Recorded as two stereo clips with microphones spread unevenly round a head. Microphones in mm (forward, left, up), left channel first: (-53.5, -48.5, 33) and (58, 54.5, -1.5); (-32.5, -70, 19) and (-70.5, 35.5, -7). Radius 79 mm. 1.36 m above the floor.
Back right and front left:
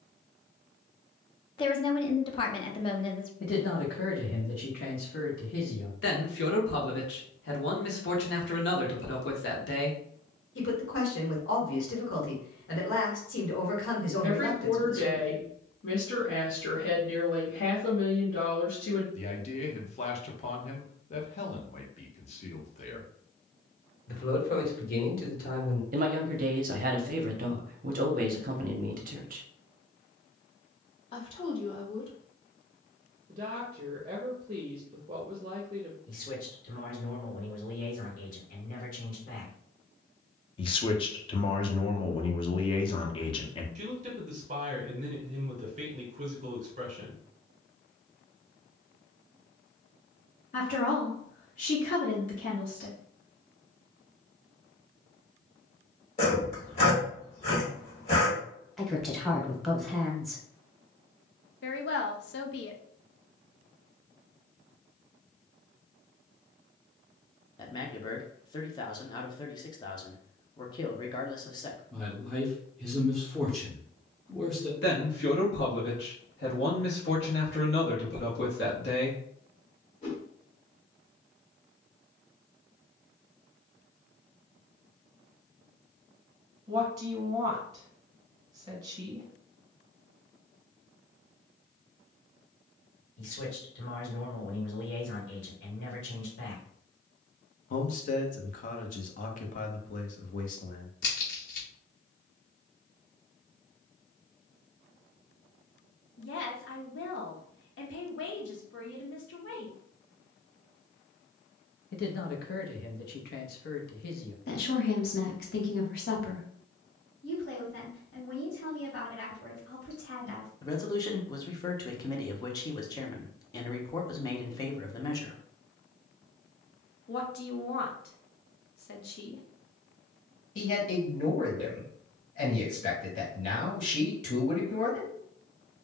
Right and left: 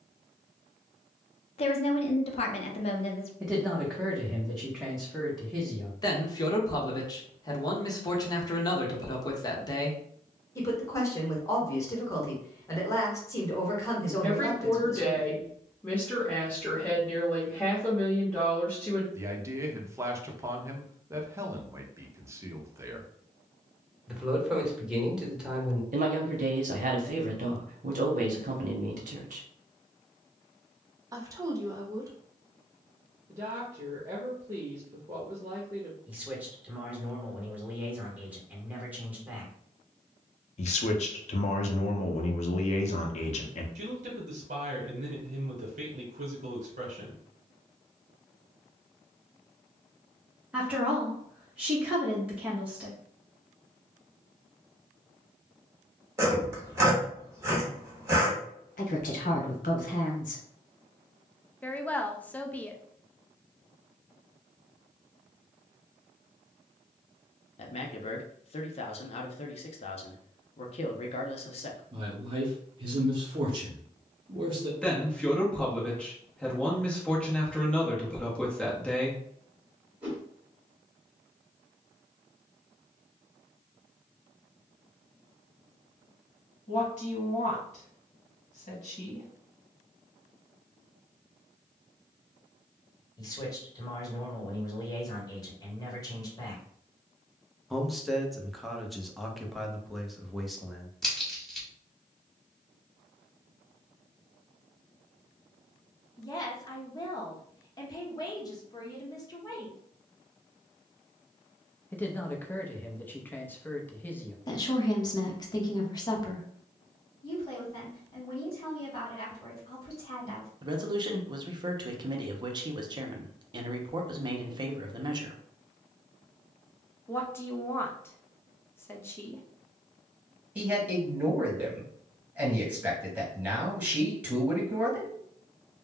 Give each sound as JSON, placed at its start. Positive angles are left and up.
{"t": 1.6, "sound": "a woman speaking", "azimuth_deg": -80, "distance_m": 0.5}
{"t": 3.4, "sound": "a man speaking", "azimuth_deg": -170, "distance_m": 0.9}
{"t": 6.0, "sound": "a man speaking", "azimuth_deg": -125, "distance_m": 0.9}
{"t": 10.6, "sound": "a woman speaking", "azimuth_deg": -135, "distance_m": 1.2}
{"t": 14.2, "sound": "a woman speaking", "azimuth_deg": -145, "distance_m": 1.1}
{"t": 19.1, "sound": "a man speaking", "azimuth_deg": 175, "distance_m": 0.7}
{"t": 24.1, "sound": "a man speaking", "azimuth_deg": -170, "distance_m": 1.2}
{"t": 25.9, "sound": "a man speaking", "azimuth_deg": 75, "distance_m": 0.6}
{"t": 31.1, "sound": "a woman speaking", "azimuth_deg": 170, "distance_m": 0.9}
{"t": 33.3, "sound": "a woman speaking", "azimuth_deg": 70, "distance_m": 0.6}
{"t": 36.1, "sound": "a man speaking", "azimuth_deg": -175, "distance_m": 1.1}
{"t": 40.6, "sound": "a man speaking", "azimuth_deg": -80, "distance_m": 0.6}
{"t": 43.8, "sound": "a man speaking", "azimuth_deg": 80, "distance_m": 0.8}
{"t": 50.5, "sound": "a woman speaking", "azimuth_deg": 180, "distance_m": 0.8}
{"t": 56.2, "sound": "sawing", "azimuth_deg": 180, "distance_m": 1.3}
{"t": 58.8, "sound": "a woman speaking", "azimuth_deg": -45, "distance_m": 0.8}
{"t": 61.6, "sound": "a woman speaking", "azimuth_deg": -150, "distance_m": 0.5}
{"t": 67.6, "sound": "a man speaking", "azimuth_deg": -80, "distance_m": 0.6}
{"t": 71.9, "sound": "a man speaking", "azimuth_deg": 125, "distance_m": 0.7}
{"t": 74.8, "sound": "a man speaking", "azimuth_deg": -150, "distance_m": 0.8}
{"t": 80.0, "sound": "a whoosh", "azimuth_deg": -170, "distance_m": 1.4}
{"t": 86.7, "sound": "a woman speaking", "azimuth_deg": -25, "distance_m": 0.9}
{"t": 93.2, "sound": "a man speaking", "azimuth_deg": -130, "distance_m": 1.3}
{"t": 97.7, "sound": "a man speaking", "azimuth_deg": -170, "distance_m": 0.7}
{"t": 101.0, "sound": "a crack", "azimuth_deg": -150, "distance_m": 1.4}
{"t": 106.2, "sound": "a woman speaking", "azimuth_deg": -130, "distance_m": 1.0}
{"t": 111.9, "sound": "a man speaking", "azimuth_deg": -150, "distance_m": 0.7}
{"t": 114.5, "sound": "a woman speaking", "azimuth_deg": -120, "distance_m": 0.8}
{"t": 117.2, "sound": "a woman speaking", "azimuth_deg": -115, "distance_m": 1.3}
{"t": 120.6, "sound": "a man speaking", "azimuth_deg": 155, "distance_m": 0.6}
{"t": 127.1, "sound": "a woman speaking", "azimuth_deg": -135, "distance_m": 0.7}
{"t": 130.6, "sound": "a man speaking", "azimuth_deg": 180, "distance_m": 1.4}